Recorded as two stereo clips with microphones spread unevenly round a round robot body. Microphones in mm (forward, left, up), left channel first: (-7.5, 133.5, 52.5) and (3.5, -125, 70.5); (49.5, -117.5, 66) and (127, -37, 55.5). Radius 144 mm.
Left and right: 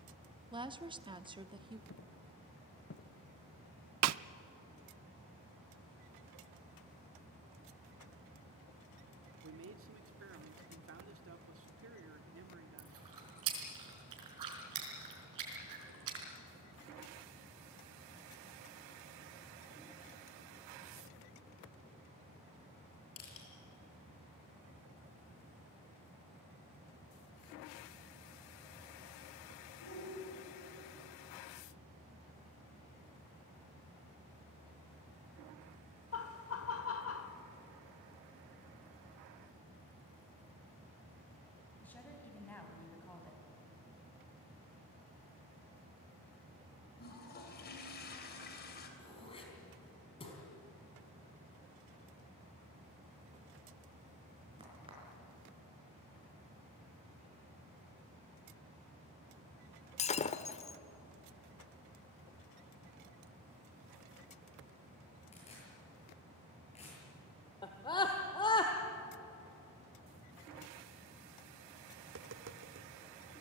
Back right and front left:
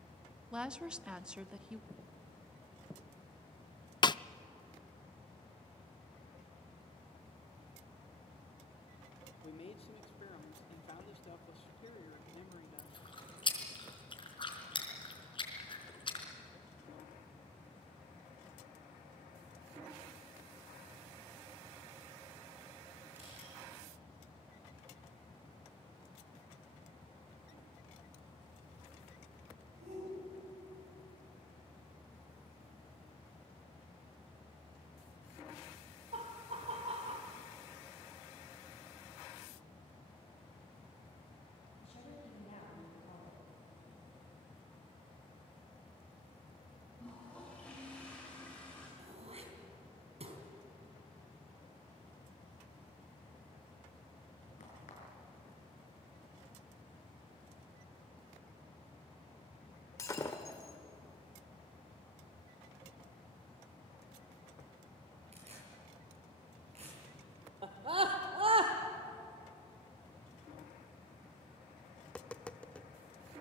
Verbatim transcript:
Lazarus answered that he We made some experiments and found this stuff was superior to emery dust.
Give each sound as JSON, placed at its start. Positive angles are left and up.
{"t": 0.5, "sound": "a woman speaking", "azimuth_deg": -25, "distance_m": 1.0}
{"t": 1.9, "sound": "footsteps", "azimuth_deg": 145, "distance_m": 2.5}
{"t": 4.0, "sound": "a snare drum", "azimuth_deg": -80, "distance_m": 0.5}
{"t": 9.4, "sound": "a man speaking", "azimuth_deg": -115, "distance_m": 1.3}
{"t": 12.8, "sound": "chewing", "azimuth_deg": -90, "distance_m": 4.5}
{"t": 23.2, "sound": "crushing", "azimuth_deg": 130, "distance_m": 5.5}
{"t": 29.8, "sound": "a shout", "azimuth_deg": 65, "distance_m": 5.0}
{"t": 36.1, "sound": "laughter", "azimuth_deg": 70, "distance_m": 2.5}
{"t": 41.8, "sound": "a woman speaking", "azimuth_deg": 175, "distance_m": 4.5}
{"t": 47.0, "sound": "a toilet flushing", "azimuth_deg": 145, "distance_m": 3.0}
{"t": 49.0, "sound": "throat clearing", "azimuth_deg": 20, "distance_m": 4.0}
{"t": 54.6, "sound": "a crack", "azimuth_deg": -160, "distance_m": 5.0}
{"t": 60.0, "sound": "breaking glass", "azimuth_deg": 155, "distance_m": 1.0}
{"t": 65.3, "sound": "tearing paper", "azimuth_deg": 25, "distance_m": 9.0}
{"t": 67.6, "sound": "a scream", "azimuth_deg": 20, "distance_m": 1.5}
{"t": 72.0, "sound": "tapping", "azimuth_deg": -50, "distance_m": 1.1}